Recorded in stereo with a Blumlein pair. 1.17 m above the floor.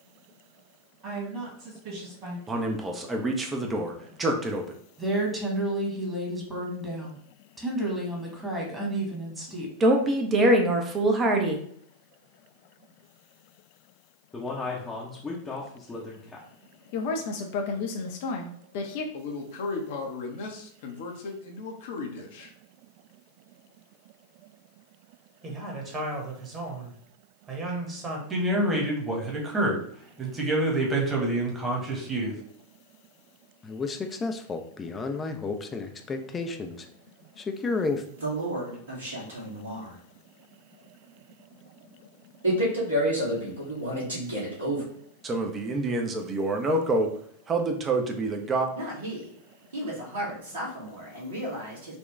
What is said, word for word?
I am not suspicious by nature. On impulse, I reached for the door, jerked it open. There, tenderly, he laid his burden down, tenderly on the crag, uneven and steep. Don't be daring or foolhardy. The one-eyed Hans whipped off his leathern cap. Your horse must have broken loose in the storm, but here... A little curry powder in this converts it into a curry dish. He had a child of his own, a young son. He narrated what had occurred, and together they bent over the unconscious youth. I was successful beyond my hopes and expectations, securing the Lord of Chateau Noir. They picked up various other people who wanted to get it over. Some of the Indians of the Orinoco held the toad to be the god. Not he. He was a Harvard sophomore and realized his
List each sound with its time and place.
1.0 s a woman speaking: 40° right, 1.7 m
2.5 s a man speaking: 15° right, 0.6 m
5.0 s a woman speaking: 15° right, 1.3 m
9.8 s a woman speaking: 25° right, 0.7 m
14.3 s a man speaking: 15° left, 0.7 m
16.9 s a woman speaking: 50° left, 0.5 m
19.1 s a man speaking: 55° left, 0.8 m
25.4 s a man speaking: 25° right, 1.3 m
28.3 s a man speaking: 15° right, 1.3 m
33.6 s a man speaking: 20° left, 0.5 m
38.2 s a man speaking: 65° right, 1.7 m
42.4 s a man speaking: 70° right, 1.8 m
45.2 s a man speaking: 25° right, 0.6 m
48.8 s a woman speaking: 60° right, 1.6 m